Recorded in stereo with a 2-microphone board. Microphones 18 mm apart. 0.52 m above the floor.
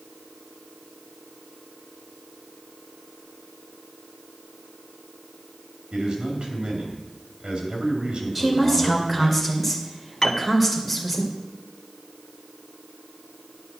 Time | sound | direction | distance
5.9 | a man speaking | 70° right (ahead or behind) | 2.5 m
8.3 | a woman speaking | centre (ahead or behind) | 2 m
10.2 | a piano | 30° left (ahead or behind) | 0.5 m